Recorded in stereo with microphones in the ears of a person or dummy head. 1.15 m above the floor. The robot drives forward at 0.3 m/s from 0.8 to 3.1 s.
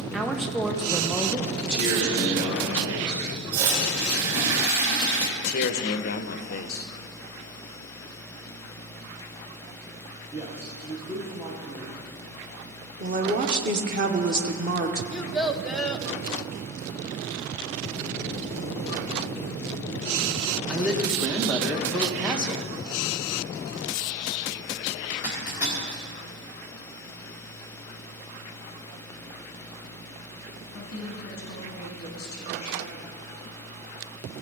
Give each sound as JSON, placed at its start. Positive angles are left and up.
{"t": 0.1, "sound": "a woman speaking", "side_deg": 0, "distance_m": 0.5}
{"t": 1.6, "sound": "a man speaking", "side_deg": -35, "distance_m": 4.0}
{"t": 3.5, "sound": "a toilet flushing", "side_deg": -70, "distance_m": 1.9}
{"t": 5.4, "sound": "a man speaking", "side_deg": 50, "distance_m": 0.6}
{"t": 10.3, "sound": "a man speaking", "side_deg": -15, "distance_m": 1.3}
{"t": 13.0, "sound": "a woman speaking", "side_deg": -35, "distance_m": 0.7}
{"t": 15.1, "sound": "a child speaking", "side_deg": 0, "distance_m": 0.6}
{"t": 20.7, "sound": "a man speaking", "side_deg": 0, "distance_m": 0.9}
{"t": 25.1, "sound": "a zipper", "side_deg": -10, "distance_m": 2.0}
{"t": 30.7, "sound": "a woman speaking", "side_deg": 50, "distance_m": 2.0}